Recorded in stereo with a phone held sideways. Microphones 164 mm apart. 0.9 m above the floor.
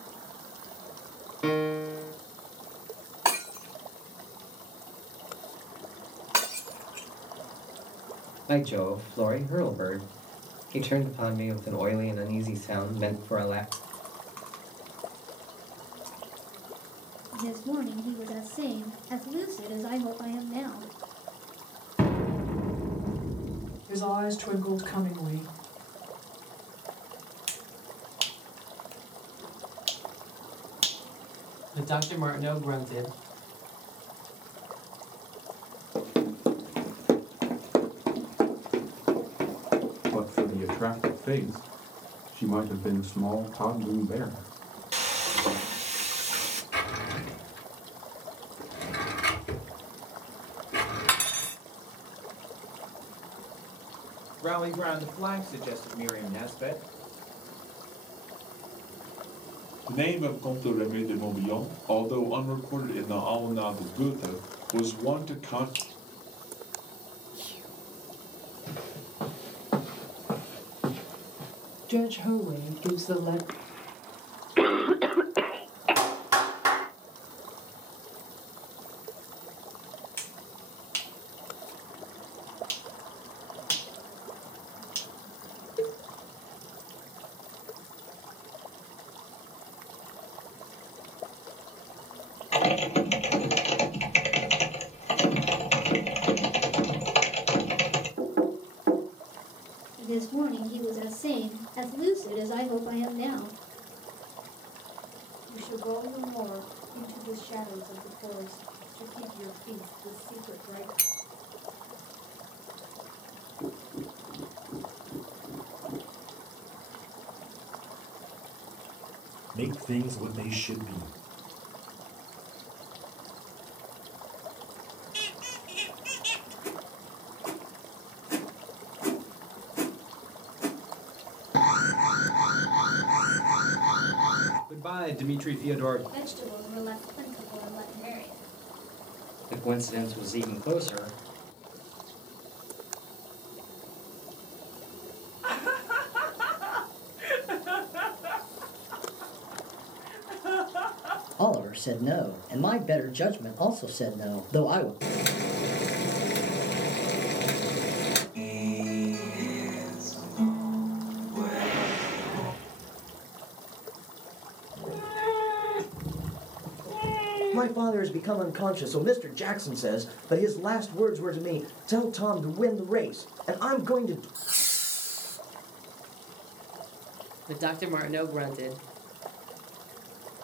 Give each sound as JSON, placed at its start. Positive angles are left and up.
{"t": 1.4, "sound": "a piano", "side_deg": 0, "distance_m": 1.0}
{"t": 3.2, "sound": "breaking glass", "side_deg": -20, "distance_m": 2.5}
{"t": 8.5, "sound": "a man speaking", "side_deg": 40, "distance_m": 1.2}
{"t": 13.7, "sound": "chewing", "side_deg": 10, "distance_m": 1.2}
{"t": 17.3, "sound": "a woman speaking", "side_deg": -15, "distance_m": 1.1}
{"t": 22.0, "sound": "an explosion", "side_deg": 10, "distance_m": 2.0}
{"t": 23.9, "sound": "a woman speaking", "side_deg": 25, "distance_m": 2.5}
{"t": 27.5, "sound": "a finger snap", "side_deg": -35, "distance_m": 0.6}
{"t": 31.7, "sound": "a man speaking", "side_deg": 25, "distance_m": 2.5}
{"t": 36.0, "sound": "running footsteps", "side_deg": -5, "distance_m": 1.1}
{"t": 40.1, "sound": "a man speaking", "side_deg": 15, "distance_m": 1.3}
{"t": 44.9, "sound": "frying", "side_deg": -40, "distance_m": 0.6}
{"t": 46.7, "sound": "a drawer", "side_deg": 75, "distance_m": 1.0}
{"t": 51.1, "sound": "cutlery clinking", "side_deg": 10, "distance_m": 0.7}
{"t": 54.4, "sound": "a woman speaking", "side_deg": 30, "distance_m": 1.5}
{"t": 59.9, "sound": "a man speaking", "side_deg": 40, "distance_m": 1.3}
{"t": 65.8, "sound": "dripping", "side_deg": 10, "distance_m": 0.8}
{"t": 67.3, "sound": "whispering", "side_deg": -10, "distance_m": 1.8}
{"t": 68.7, "sound": "footsteps", "side_deg": 50, "distance_m": 1.7}
{"t": 71.9, "sound": "a woman speaking", "side_deg": 40, "distance_m": 1.9}
{"t": 73.5, "sound": "a cough", "side_deg": 0, "distance_m": 0.5}
{"t": 76.0, "sound": "a clap", "side_deg": -20, "distance_m": 2.0}
{"t": 80.2, "sound": "a finger snap", "side_deg": 15, "distance_m": 1.4}
{"t": 85.8, "sound": "a cowbell", "side_deg": 30, "distance_m": 0.7}
{"t": 92.5, "sound": "typing on a keyboard", "side_deg": 35, "distance_m": 0.6}
{"t": 98.2, "sound": "knocking", "side_deg": -85, "distance_m": 0.7}
{"t": 100.0, "sound": "a woman speaking", "side_deg": 35, "distance_m": 2.5}
{"t": 105.5, "sound": "a woman speaking", "side_deg": 30, "distance_m": 1.9}
{"t": 111.0, "sound": "a bell", "side_deg": 55, "distance_m": 0.8}
{"t": 113.6, "sound": "tapping", "side_deg": 10, "distance_m": 1.7}
{"t": 119.5, "sound": "a man speaking", "side_deg": -45, "distance_m": 1.0}
{"t": 125.1, "sound": "a squeak", "side_deg": 45, "distance_m": 1.8}
{"t": 126.6, "sound": "a whoosh", "side_deg": 15, "distance_m": 1.0}
{"t": 131.5, "sound": "an alarm", "side_deg": 85, "distance_m": 0.5}
{"t": 134.7, "sound": "a man speaking", "side_deg": -5, "distance_m": 1.3}
{"t": 136.1, "sound": "a woman speaking", "side_deg": 20, "distance_m": 2.5}
{"t": 139.5, "sound": "a man speaking", "side_deg": 55, "distance_m": 1.2}
{"t": 145.4, "sound": "laughter", "side_deg": 0, "distance_m": 1.2}
{"t": 151.4, "sound": "a man speaking", "side_deg": 50, "distance_m": 0.8}
{"t": 155.0, "sound": "boiling", "side_deg": 75, "distance_m": 0.5}
{"t": 158.3, "sound": "a guitar", "side_deg": -10, "distance_m": 1.7}
{"t": 161.5, "sound": "a whoosh", "side_deg": -45, "distance_m": 0.9}
{"t": 164.7, "sound": "a cat meowing", "side_deg": 30, "distance_m": 0.7}
{"t": 167.5, "sound": "a man speaking", "side_deg": 15, "distance_m": 1.0}
{"t": 174.3, "sound": "laughter", "side_deg": -15, "distance_m": 0.7}
{"t": 177.5, "sound": "a man speaking", "side_deg": -55, "distance_m": 0.7}